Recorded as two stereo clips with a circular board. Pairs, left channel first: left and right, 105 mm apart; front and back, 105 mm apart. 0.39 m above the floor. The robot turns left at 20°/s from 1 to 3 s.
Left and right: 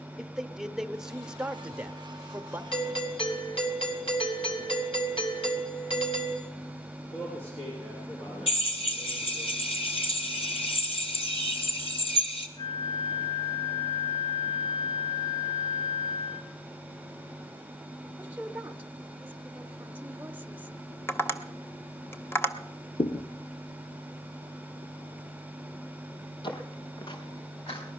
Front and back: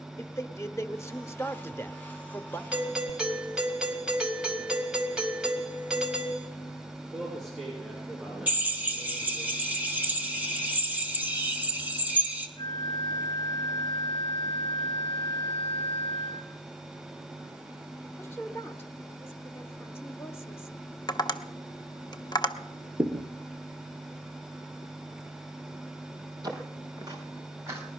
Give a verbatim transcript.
If they did, they would soon starve to death. For but... Philip escaped after about What's all that? These little frightened voices.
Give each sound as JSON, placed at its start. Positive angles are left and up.
{"t": 0.2, "sound": "a man speaking", "azimuth_deg": -10, "distance_m": 0.9}
{"t": 2.7, "sound": "a doorbell", "azimuth_deg": 100, "distance_m": 3.0}
{"t": 7.1, "sound": "a man speaking", "azimuth_deg": 90, "distance_m": 5.5}
{"t": 8.5, "sound": "a drill", "azimuth_deg": 105, "distance_m": 2.0}
{"t": 12.6, "sound": "a flute", "azimuth_deg": 40, "distance_m": 2.0}
{"t": 18.2, "sound": "a woman speaking", "azimuth_deg": -35, "distance_m": 1.1}
{"t": 21.1, "sound": "tapping", "azimuth_deg": 30, "distance_m": 1.0}
{"t": 23.0, "sound": "a thud", "azimuth_deg": 105, "distance_m": 1.5}
{"t": 26.4, "sound": "footsteps", "azimuth_deg": 130, "distance_m": 4.5}